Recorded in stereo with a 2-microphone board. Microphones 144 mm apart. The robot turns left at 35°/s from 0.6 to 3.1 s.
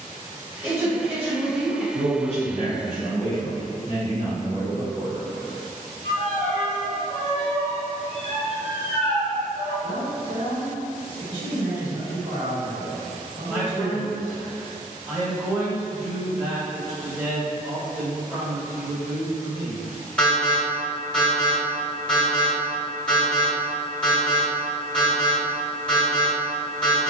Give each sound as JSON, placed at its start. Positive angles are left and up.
{"t": 0.6, "sound": "a woman speaking", "azimuth_deg": -140, "distance_m": 1.2}
{"t": 1.9, "sound": "a man speaking", "azimuth_deg": -65, "distance_m": 1.9}
{"t": 6.0, "sound": "a violin", "side_deg": -50, "distance_m": 1.6}
{"t": 9.8, "sound": "a man speaking", "side_deg": -40, "distance_m": 1.9}
{"t": 13.5, "sound": "a man speaking", "side_deg": -20, "distance_m": 1.1}
{"t": 20.2, "sound": "an alarm", "side_deg": 5, "distance_m": 2.0}